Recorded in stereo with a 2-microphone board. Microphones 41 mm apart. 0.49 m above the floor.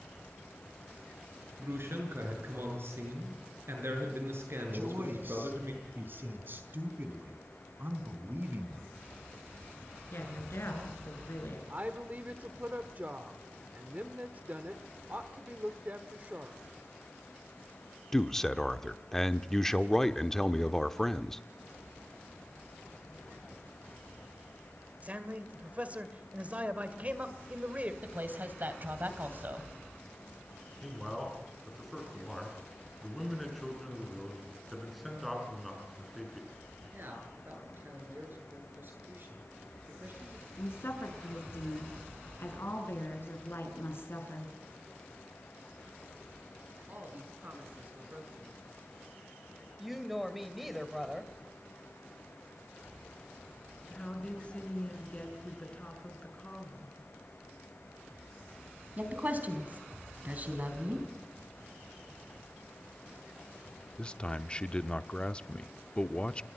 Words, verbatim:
Grushenka had come on the scene, and there had been the scandals with his brother Dmitri. He said stupidly, unbelievingly. Yeah, his death was really... I believe it's a put-up job, and them that's done it ought to be looked after sharp. Do, said Arthur, and you shall write and tell me of our friends. Stanley, the professor, and the Zayevite came up in the rear. The place has that drawback also. Meanwhile, at the first alarm, the women and children of the village have been sent off in knots to safety. Yeah, about ten years of persecution. We suffered for his deed, as all bearers of light must suffer. All these promises were broken. You nor me neither, brother. How did Simeon get to the top of the column? Yet the question is, does she love me? This time she did not grasp me, but watched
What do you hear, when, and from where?
1.6 s a man speaking: 65° right (ahead or behind), 6.5 m
4.7 s a man speaking: 55° right (ahead or behind), 4 m
10.1 s a woman speaking: 70° left (ahead or behind), 5.5 m
11.7 s a woman speaking: 45° right (ahead or behind), 1.1 m
18.1 s a man speaking: 10° left (ahead or behind), 0.8 m
25.0 s a man speaking: 35° right (ahead or behind), 2 m
28.0 s a woman speaking: 45° right (ahead or behind), 2.5 m
30.8 s a man speaking: centre (ahead or behind), 7 m
36.9 s a man speaking: 55° right (ahead or behind), 8.5 m
40.6 s a woman speaking: 60° left (ahead or behind), 4.5 m
46.9 s a woman speaking: 50° right (ahead or behind), 4.5 m
49.8 s a woman speaking: 5° right (ahead or behind), 2.5 m
53.9 s a woman speaking: 30° left (ahead or behind), 5 m
59.0 s a woman speaking: 40° right (ahead or behind), 3.5 m
64.0 s a man speaking: 20° left (ahead or behind), 0.7 m